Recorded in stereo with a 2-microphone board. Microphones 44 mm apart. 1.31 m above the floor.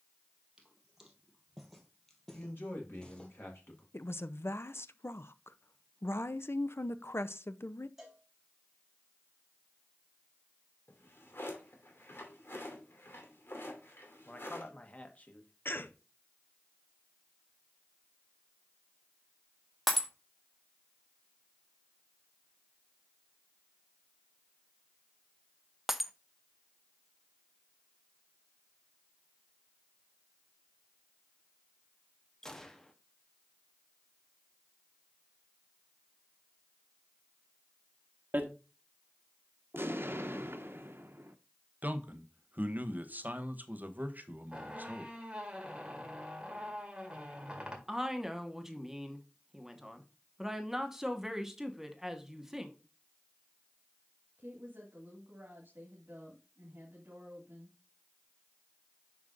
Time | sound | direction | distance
0.6 | footsteps | 15° right (ahead or behind) | 2.5 m
2.3 | a man speaking | 60° left (ahead or behind) | 1.7 m
3.9 | a woman speaking | 80° left | 0.6 m
8.0 | a cowbell | 5° right (ahead or behind) | 4 m
10.9 | a drawer | 70° left (ahead or behind) | 2.5 m
14.2 | a man speaking | 35° left (ahead or behind) | 1.3 m
15.7 | a cough | 60° left (ahead or behind) | 0.7 m
19.9 | breaking glass | 5° left (ahead or behind) | 1.5 m
25.9 | breaking glass | centre (ahead or behind) | 0.5 m
32.4 | a gunshot | 10° left (ahead or behind) | 0.8 m
38.3 | hammering | 45° right (ahead or behind) | 1.1 m
39.7 | an explosion | 65° right (ahead or behind) | 0.7 m
41.8 | a man speaking | 45° right (ahead or behind) | 1.0 m
44.5 | a squeak | 20° right (ahead or behind) | 1.8 m
47.9 | a woman speaking | 10° right (ahead or behind) | 1.3 m
54.4 | a woman speaking | 65° right (ahead or behind) | 2 m